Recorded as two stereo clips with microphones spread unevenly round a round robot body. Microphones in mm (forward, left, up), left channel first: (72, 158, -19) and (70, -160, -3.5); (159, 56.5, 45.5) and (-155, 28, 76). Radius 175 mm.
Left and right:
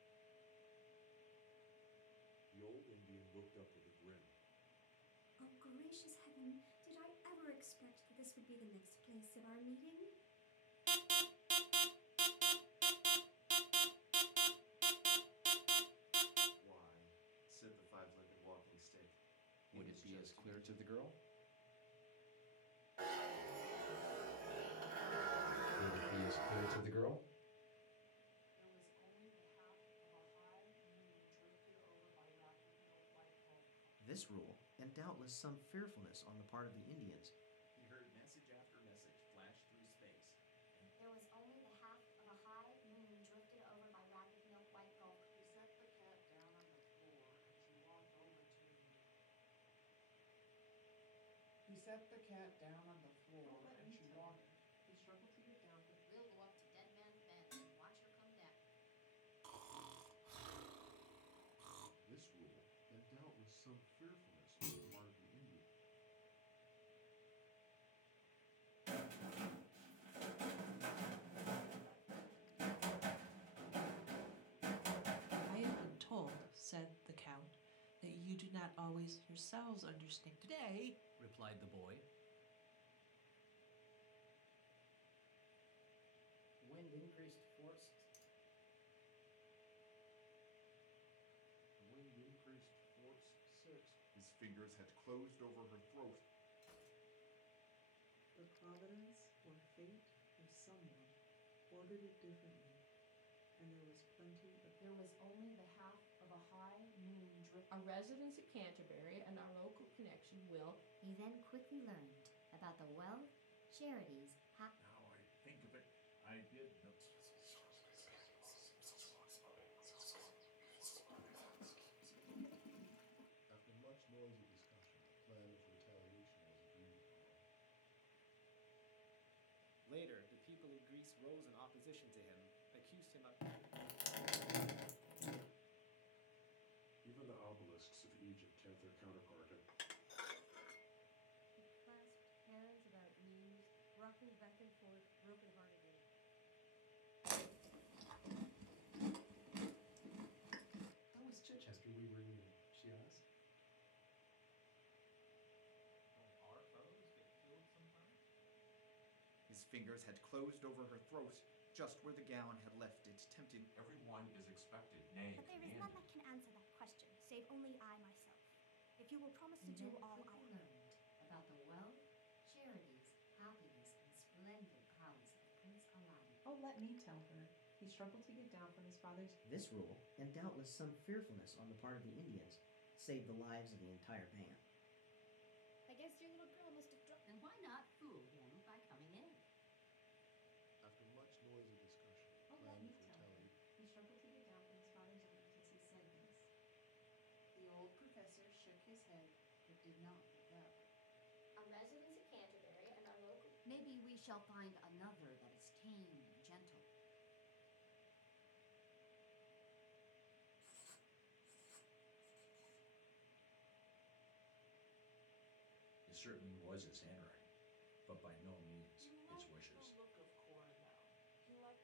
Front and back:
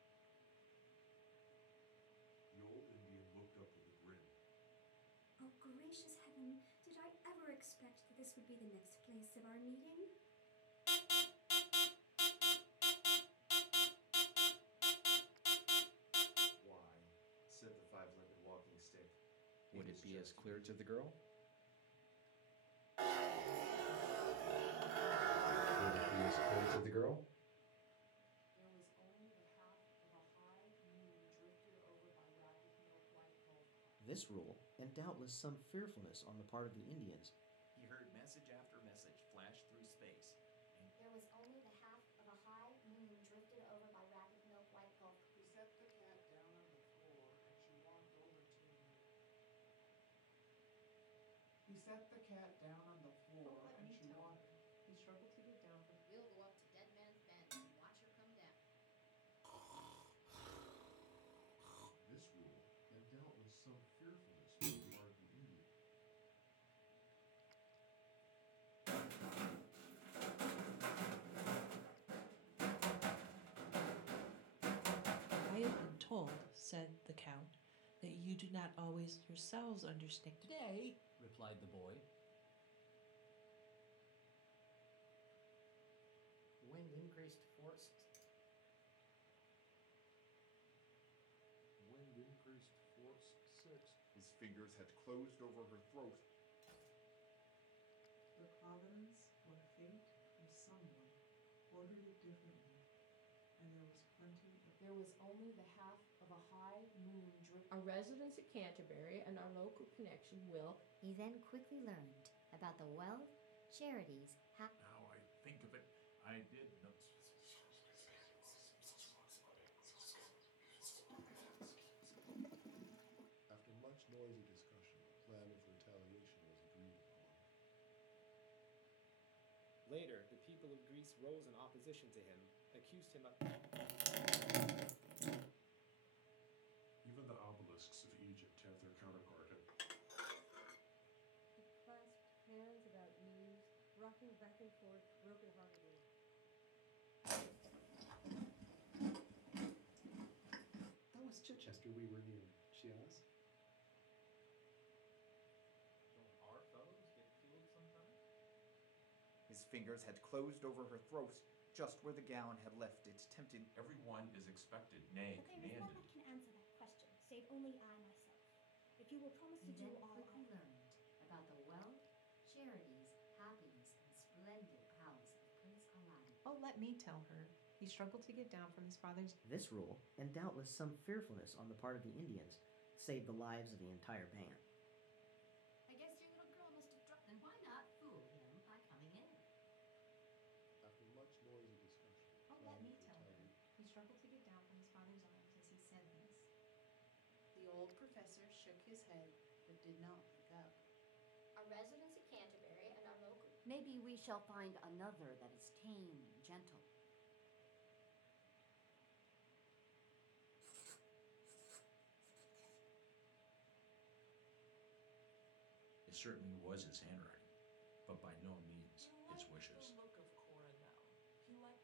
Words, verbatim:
The old Indian looked up with a grin. Oh, gracious heaven, did I ever expect that this would be the next place of our meeting? Why, said the five-legged walking stick. Would it be as clear to the girl? Would it be as clear to the girl? There was only the half of a high moon drifted over by rapid north-light gold. This rule, and doubtless some fearfulness on the part of the Indians. He heard message after message flash through space. There was only the half of a high moon drifted over by rapid milk-white gulf. He set the cat down on the floor and she walked over to me. He set the cat down on the floor oh, and she walked. He struggled to get down. We'll go up to Dead Man's bed and watch her come down. This rule had dealt with some fearfulness on the part of the Indian. I have been told, said the Count, that you do not always yourselves understand. Today, replied the boy. Wind increased force. Wind increased force six. His fingers had closed over her throat. The providence or fate of someone ordered it differently, and there was plenty of... There was only the half of a high moon drip. Our residence at Canterbury and our local connection will... He then quickly learned about the wealth, charities, ha... Now I think of it, I did the... After much noisy discussion, the plan of retaliation was agreed upon. Later, the people of Greece rose in opposition to him, accused him of... Even the obelisks of Egypt have their counterpart. He clasped hands about knees, rocking back and forth broken-heartedly. How was Chichester we were here? She asked. Don't our foes get killed sometimes? His fingers had closed over her throat, just where the gown had left it, tempting. Everyone is expected, nay, but there is none that can answer that question, save only I myself. If you will promise to do all I learned about the wealth, charities, happiness, and splendid palace of Prince Aladdin. Oh, let me tell her. He struggled to get down from his father's... This rule, and doubtless some fearfulness on the part of the Indians, saved the lives of the entire band. I guess your little girl must have dropped... And why not fool him by coming in? After much noisy discussion... Oh, let me tell her. He struggled to get down from his father's arms as he said this. The old professor shook his head, but did not look up. Our residence at Canterbury and our local... Maybe we shall find another that is tame and gentle. It certainly was his handwriting, but by no means his wishes.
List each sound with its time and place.
2.5 s a man speaking: 25° left, 1.6 m
5.4 s a woman speaking: 50° left, 1.2 m
10.9 s an alarm: 20° right, 1.2 m
16.6 s a man speaking: 60° left, 1.5 m
19.7 s a man speaking: 125° right, 0.6 m
23.0 s a zipper: 160° right, 1.2 m
25.8 s a man speaking: 65° left, 2 m
28.6 s a woman speaking: 70° left, 2.5 m
34.0 s a man speaking: 70° left, 0.5 m
37.8 s a man speaking: 140° left, 1.0 m
41.0 s a woman speaking: 65° left, 2.5 m
45.4 s a woman speaking: 65° left, 2.5 m
51.7 s a woman speaking: 30° left, 1.8 m
53.5 s a woman speaking: 170° left, 1.2 m
56.1 s a woman speaking: 65° left, 1.5 m
57.5 s dishes clattering: 170° left, 1.6 m
59.4 s snoring: 100° right, 0.7 m
62.0 s a man speaking: 35° right, 1.2 m
64.6 s a clunk: 130° left, 0.9 m
68.9 s a rattle: 155° right, 0.8 m
75.5 s a woman speaking: 105° right, 0.7 m
80.4 s a man speaking: 60° right, 0.6 m
86.6 s a man speaking: 55° left, 1.0 m
88.1 s a finger snap: 70° left, 2.5 m
91.8 s a man speaking: 40° left, 0.8 m
94.2 s a man speaking: 75° right, 0.7 m
96.6 s a gunshot: 75° left, 2 m
98.3 s a woman speaking: 5° right, 1.8 m
104.8 s a woman speaking: 65° left, 1.2 m
107.7 s a woman speaking: 110° right, 0.6 m
111.0 s a woman speaking: 115° right, 0.6 m
114.8 s a man speaking: 150° left, 1.3 m
117.0 s whispering: 5° right, 1.4 m
121.1 s a toilet flushing: 75° left, 0.6 m
123.5 s a man speaking: 125° left, 0.9 m
129.9 s a man speaking: 105° right, 0.6 m
133.4 s dripping: 125° left, 0.7 m
137.0 s a man speaking: 175° left, 1.4 m
139.7 s dishes clattering: 40° left, 0.6 m
141.6 s a woman speaking: 100° right, 0.5 m
147.2 s chewing: 100° right, 1.2 m
151.1 s a man speaking: 115° left, 1.5 m
156.2 s a man speaking: 85° left, 1.1 m
159.5 s a man speaking: 90° right, 0.6 m
163.8 s a man speaking: 135° left, 1.9 m
165.4 s a woman speaking: 60° right, 0.6 m
169.6 s a woman speaking: 55° left, 2 m
176.4 s a woman speaking: 170° left, 0.9 m
179.4 s a man speaking: 75° left, 0.5 m
185.9 s a woman speaking: 25° left, 0.8 m
187.3 s a woman speaking: 5° right, 2 m
190.8 s a man speaking: 65° right, 0.7 m
192.5 s a woman speaking: 165° left, 1.1 m
197.6 s a woman speaking: 170° left, 1.4 m
201.6 s a woman speaking: 150° left, 1.9 m
203.7 s a woman speaking: 95° left, 0.6 m
210.6 s writing: 125° left, 0.9 m
216.1 s a man speaking: 145° left, 1.2 m
219.0 s a woman speaking: 175° right, 1.4 m